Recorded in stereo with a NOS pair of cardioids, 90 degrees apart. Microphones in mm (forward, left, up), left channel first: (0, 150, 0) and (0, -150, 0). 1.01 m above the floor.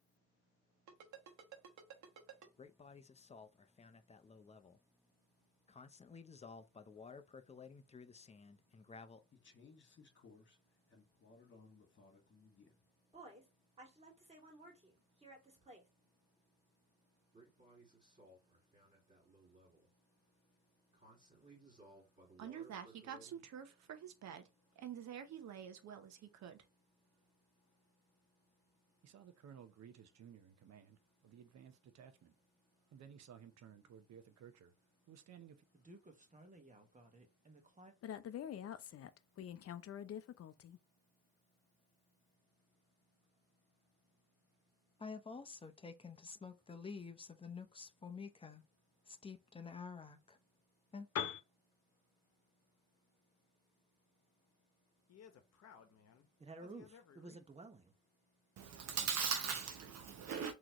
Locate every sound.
0.9 s a ringtone: 70° right, 1.2 m
2.6 s a man speaking: 20° left, 0.6 m
9.3 s a man speaking: 40° left, 2.0 m
13.1 s a woman speaking: 20° right, 2.5 m
17.3 s a man speaking: 30° right, 2.5 m
22.4 s a woman speaking: 70° right, 0.9 m
29.0 s a man speaking: 65° right, 0.8 m
35.7 s a woman speaking: 25° right, 1.4 m
38.0 s a woman speaking: 55° left, 0.6 m
45.0 s a woman speaking: 20° left, 0.7 m
51.1 s a piano: 70° left, 1.0 m
55.1 s a man speaking: 60° left, 1.1 m
56.4 s a man speaking: 20° right, 0.8 m
58.6 s chewing: 60° right, 0.8 m